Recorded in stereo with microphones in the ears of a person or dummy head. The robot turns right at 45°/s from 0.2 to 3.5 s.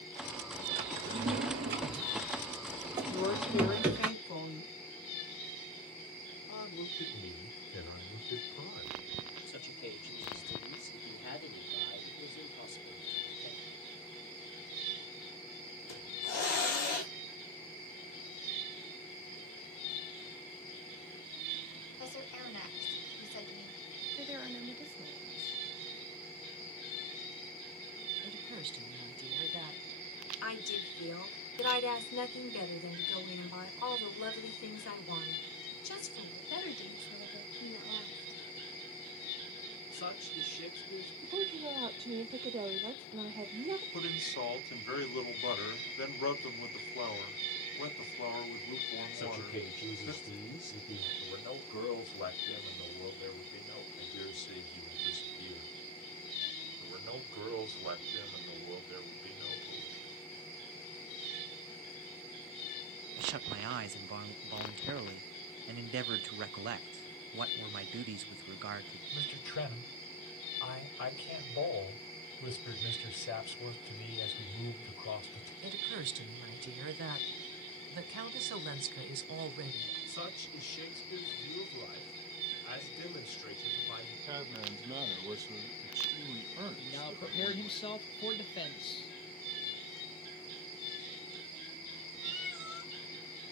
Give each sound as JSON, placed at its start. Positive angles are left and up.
{"t": 0.8, "sound": "a drawer", "side_deg": -20, "distance_m": 1.1}
{"t": 3.1, "sound": "a woman speaking", "side_deg": 80, "distance_m": 3.0}
{"t": 6.5, "sound": "a man speaking", "side_deg": 70, "distance_m": 3.0}
{"t": 9.5, "sound": "a man speaking", "side_deg": 55, "distance_m": 4.0}
{"t": 15.9, "sound": "a hiss", "side_deg": 50, "distance_m": 2.0}
{"t": 21.9, "sound": "a woman speaking", "side_deg": 65, "distance_m": 3.5}
{"t": 24.2, "sound": "a woman speaking", "side_deg": -15, "distance_m": 1.0}
{"t": 28.2, "sound": "a woman speaking", "side_deg": -25, "distance_m": 0.7}
{"t": 30.4, "sound": "a woman speaking", "side_deg": 90, "distance_m": 1.9}
{"t": 36.5, "sound": "a woman speaking", "side_deg": 75, "distance_m": 1.4}
{"t": 39.9, "sound": "a man speaking", "side_deg": 45, "distance_m": 2.0}
{"t": 41.2, "sound": "a woman speaking", "side_deg": -25, "distance_m": 0.5}
{"t": 43.9, "sound": "a man speaking", "side_deg": 70, "distance_m": 1.3}
{"t": 49.1, "sound": "a man speaking", "side_deg": 40, "distance_m": 1.5}
{"t": 51.2, "sound": "a man speaking", "side_deg": 60, "distance_m": 2.5}
{"t": 54.0, "sound": "a man speaking", "side_deg": 60, "distance_m": 2.5}
{"t": 56.8, "sound": "a man speaking", "side_deg": -80, "distance_m": 1.4}
{"t": 63.2, "sound": "a man speaking", "side_deg": -55, "distance_m": 0.6}
{"t": 69.1, "sound": "a man speaking", "side_deg": 65, "distance_m": 4.5}
{"t": 75.6, "sound": "a woman speaking", "side_deg": -55, "distance_m": 0.8}
{"t": 80.1, "sound": "a man speaking", "side_deg": 75, "distance_m": 3.5}
{"t": 84.3, "sound": "a man speaking", "side_deg": -20, "distance_m": 0.8}
{"t": 86.8, "sound": "a man speaking", "side_deg": 25, "distance_m": 0.5}
{"t": 92.2, "sound": "a cat meowing", "side_deg": 65, "distance_m": 3.0}